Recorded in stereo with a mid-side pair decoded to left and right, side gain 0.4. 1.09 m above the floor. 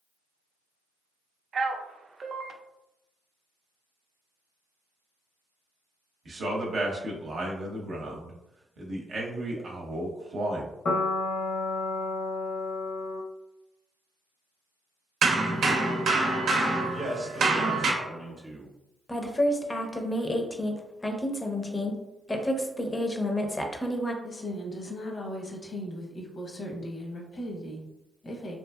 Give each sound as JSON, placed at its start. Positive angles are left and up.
{"t": 1.5, "sound": "a man speaking", "azimuth_deg": -55, "distance_m": 0.6}
{"t": 6.2, "sound": "a man speaking", "azimuth_deg": -55, "distance_m": 0.8}
{"t": 10.8, "sound": "a piano", "azimuth_deg": 65, "distance_m": 0.8}
{"t": 15.2, "sound": "hammering", "azimuth_deg": -70, "distance_m": 0.7}
{"t": 16.9, "sound": "a man speaking", "azimuth_deg": -30, "distance_m": 0.8}
{"t": 19.1, "sound": "a woman speaking", "azimuth_deg": 20, "distance_m": 0.6}
{"t": 24.2, "sound": "a woman speaking", "azimuth_deg": 50, "distance_m": 0.8}